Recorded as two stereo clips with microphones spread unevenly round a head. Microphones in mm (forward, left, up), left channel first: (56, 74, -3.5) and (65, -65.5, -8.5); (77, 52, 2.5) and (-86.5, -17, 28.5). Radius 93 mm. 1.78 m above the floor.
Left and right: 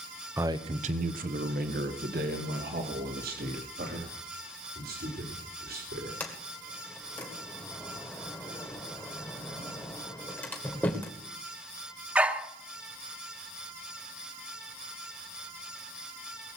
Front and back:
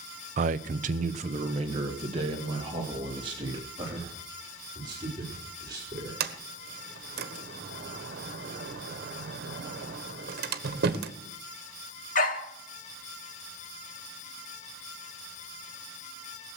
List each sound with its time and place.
0.4 s a man speaking: 160° right, 0.6 m; by 6.1 s 90° right, 5 m
6.2 s a sliding door: 175° left, 1.4 m
12.2 s a dog barking: 10° right, 1.5 m